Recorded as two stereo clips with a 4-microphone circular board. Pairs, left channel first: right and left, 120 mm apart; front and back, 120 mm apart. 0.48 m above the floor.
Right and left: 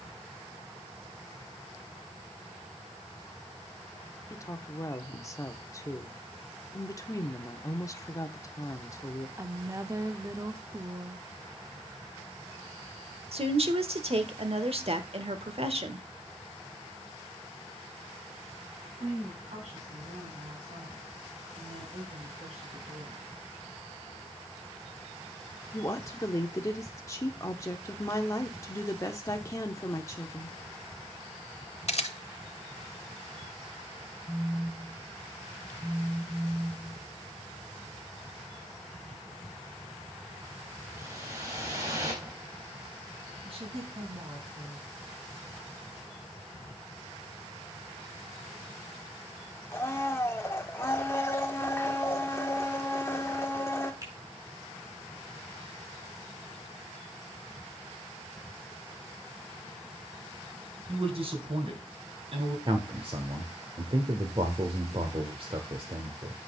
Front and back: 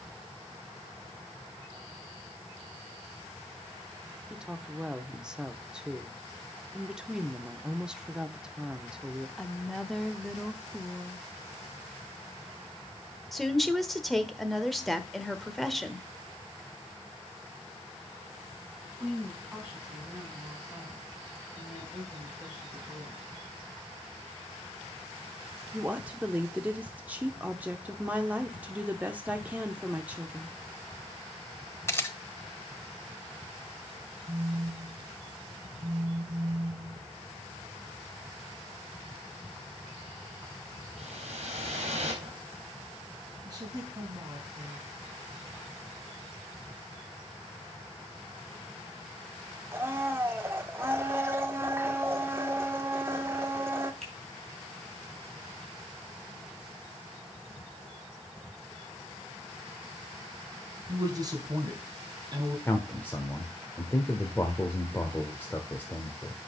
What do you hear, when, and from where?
4.3 s a woman speaking: 105° right, 0.8 m
9.4 s a woman speaking: 90° left, 0.7 m
13.3 s a woman speaking: 90° left, 1.1 m
18.8 s a woman speaking: 100° left, 3 m
25.7 s a woman speaking: 120° right, 0.7 m
31.9 s a camera shutter: 70° right, 1.0 m
34.3 s a phone buzzing: 120° left, 1.5 m
41.0 s a whoosh: 155° left, 4 m
43.5 s a woman speaking: 125° left, 4.5 m
49.7 s a blender: 135° right, 1.0 m
54.0 s a finger snap: 150° left, 6 m
60.9 s a man speaking: 125° left, 3 m
62.7 s a man speaking: 65° left, 1.2 m